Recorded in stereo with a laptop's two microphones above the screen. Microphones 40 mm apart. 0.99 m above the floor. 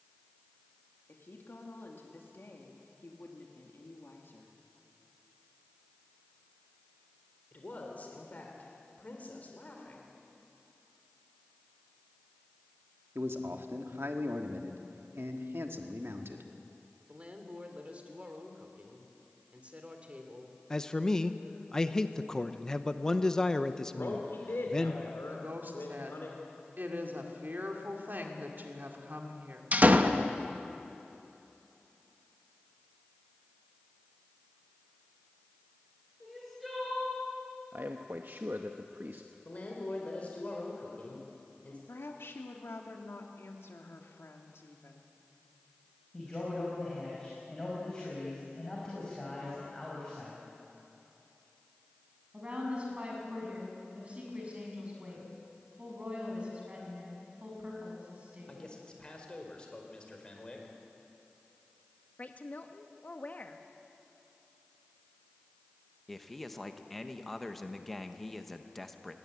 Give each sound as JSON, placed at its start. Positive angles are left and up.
{"t": 1.1, "sound": "a woman speaking", "side_deg": 65, "distance_m": 2.0}
{"t": 7.5, "sound": "a woman speaking", "side_deg": 40, "distance_m": 3.0}
{"t": 13.2, "sound": "a man speaking", "side_deg": -75, "distance_m": 1.5}
{"t": 17.1, "sound": "a woman speaking", "side_deg": -35, "distance_m": 3.0}
{"t": 20.7, "sound": "a man speaking", "side_deg": 15, "distance_m": 0.7}
{"t": 23.9, "sound": "a man speaking", "side_deg": 80, "distance_m": 2.5}
{"t": 25.3, "sound": "a woman speaking", "side_deg": -50, "distance_m": 2.0}
{"t": 29.7, "sound": "a door slam", "side_deg": -40, "distance_m": 0.8}
{"t": 36.2, "sound": "crying", "side_deg": 0, "distance_m": 5.5}
{"t": 37.7, "sound": "a man speaking", "side_deg": -60, "distance_m": 1.0}
{"t": 39.5, "sound": "a woman speaking", "side_deg": 35, "distance_m": 3.5}
{"t": 41.9, "sound": "a woman speaking", "side_deg": 80, "distance_m": 2.0}
{"t": 46.1, "sound": "a man speaking", "side_deg": 15, "distance_m": 5.5}
{"t": 52.3, "sound": "a woman speaking", "side_deg": -30, "distance_m": 6.5}
{"t": 58.5, "sound": "a man speaking", "side_deg": 20, "distance_m": 4.5}
{"t": 62.2, "sound": "a woman speaking", "side_deg": 35, "distance_m": 1.2}
{"t": 66.1, "sound": "a man speaking", "side_deg": 5, "distance_m": 1.0}